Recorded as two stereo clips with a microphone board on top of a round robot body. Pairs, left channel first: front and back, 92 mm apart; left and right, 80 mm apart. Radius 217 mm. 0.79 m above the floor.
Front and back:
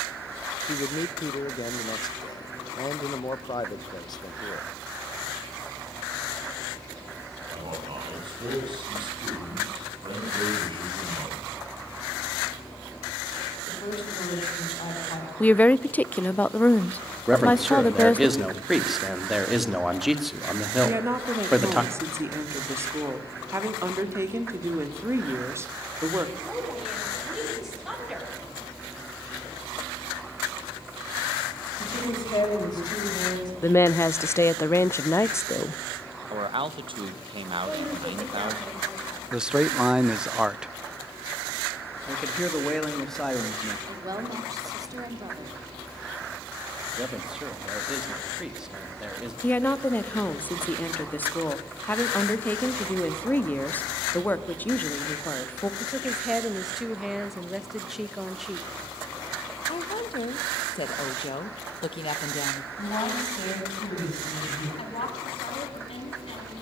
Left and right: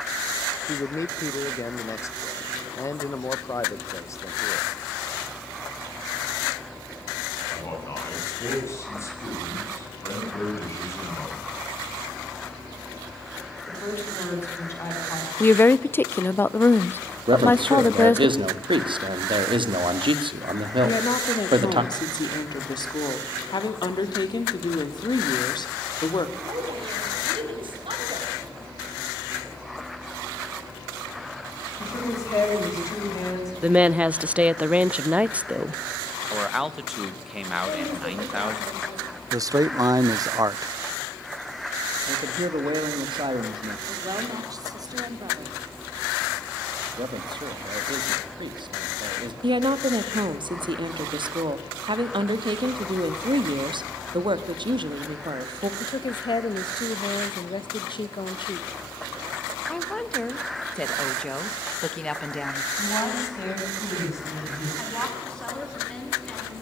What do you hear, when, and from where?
0.7 s a man speaking: 40° left, 0.7 m
7.5 s a man speaking: 145° left, 9 m
13.7 s a woman speaking: 30° left, 8.5 m
15.4 s a woman speaking: 60° left, 0.8 m
17.3 s a man speaking: 90° right, 2.0 m
20.8 s a woman speaking: 120° left, 2.5 m
26.4 s a woman speaking: 95° right, 6.5 m
31.8 s a woman speaking: 45° left, 8.5 m
33.6 s a woman speaking: 30° right, 0.8 m
36.3 s a man speaking: 175° right, 1.4 m
37.7 s a woman speaking: 80° left, 6 m
39.3 s a man speaking: 100° right, 0.6 m
42.1 s a man speaking: 85° right, 2.5 m
43.9 s a woman speaking: 130° right, 2.5 m
47.0 s a man speaking: 100° right, 2.5 m
49.4 s a woman speaking: 70° right, 1.6 m
55.8 s a woman speaking: 95° left, 1.4 m
59.7 s a woman speaking: 10° left, 1.5 m
62.8 s a woman speaking: 40° left, 8.5 m
64.8 s a woman speaking: 15° left, 9.5 m